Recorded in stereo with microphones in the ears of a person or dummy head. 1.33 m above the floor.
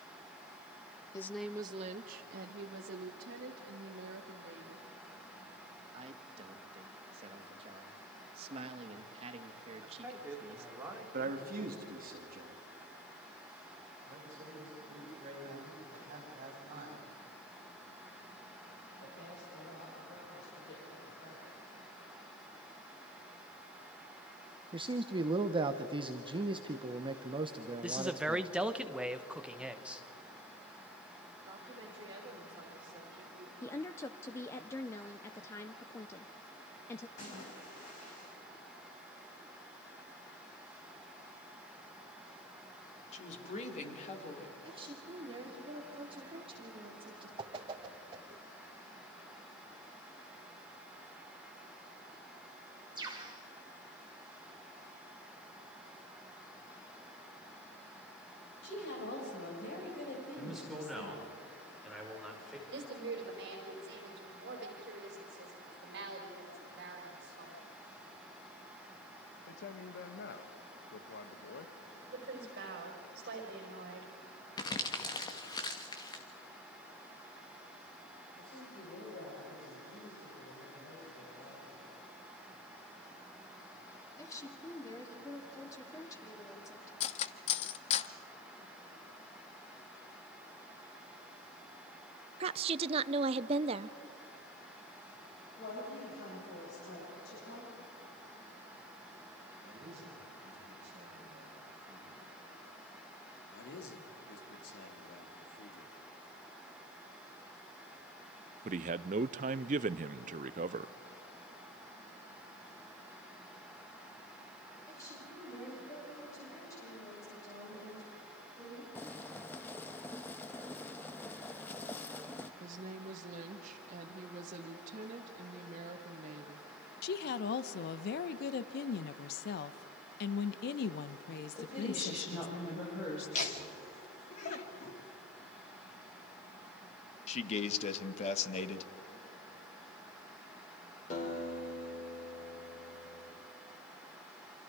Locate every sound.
1.1 s a woman speaking: 20° left (ahead or behind), 0.6 m; by 4.9 s 80° right, 2.5 m
5.9 s a man speaking: 35° right (ahead or behind), 1.9 m
9.8 s a man speaking: 20° right (ahead or behind), 3.5 m
11.1 s a man speaking: 55° right (ahead or behind), 2.5 m
14.1 s a man speaking: 50° right (ahead or behind), 7 m
19.0 s a woman speaking: 70° left (ahead or behind), 5 m
24.7 s a man speaking: 30° right (ahead or behind), 0.9 m
27.8 s a man speaking: 10° right (ahead or behind), 0.9 m
31.4 s a woman speaking: 30° right (ahead or behind), 4.5 m
33.6 s a woman speaking: 15° left (ahead or behind), 0.6 m
37.2 s a splash: 35° left (ahead or behind), 7 m
43.1 s a woman speaking: 45° left (ahead or behind), 4 m
44.6 s a woman speaking: 35° right (ahead or behind), 3 m
47.4 s a whoosh: 30° right (ahead or behind), 1.3 m
53.0 s a bird: 30° right (ahead or behind), 3 m
58.6 s a woman speaking: 55° left (ahead or behind), 6.5 m
60.3 s a man speaking: 5° right (ahead or behind), 4.5 m
62.7 s a woman speaking: 70° right (ahead or behind), 4 m
69.5 s a man speaking: 60° left (ahead or behind), 1.2 m
72.1 s a woman speaking: 60° right (ahead or behind), 5 m
74.6 s crumpling: 20° left (ahead or behind), 1.4 m
78.4 s a man speaking: 55° left (ahead or behind), 8 m
84.2 s a woman speaking: 20° left (ahead or behind), 3 m
87.0 s cutlery clinking: 40° left (ahead or behind), 1.1 m
92.4 s a woman speaking: 30° right (ahead or behind), 0.7 m
95.6 s a woman speaking: 85° left, 8 m
99.6 s a man speaking: 40° right (ahead or behind), 5 m
103.5 s a man speaking: 55° left (ahead or behind), 2.5 m
108.7 s a man speaking: 40° right (ahead or behind), 0.5 m
114.9 s a woman speaking: 10° left (ahead or behind), 9.5 m
119.0 s boiling: 15° left (ahead or behind), 0.9 m
122.6 s a woman speaking: 40° right (ahead or behind), 1.4 m
127.0 s a woman speaking: 65° left (ahead or behind), 0.9 m
131.5 s a woman speaking: 40° left (ahead or behind), 5.5 m
133.3 s laughter: 40° left (ahead or behind), 2.5 m
137.3 s a man speaking: 45° left (ahead or behind), 1.4 m
141.1 s a guitar: 50° left (ahead or behind), 4.5 m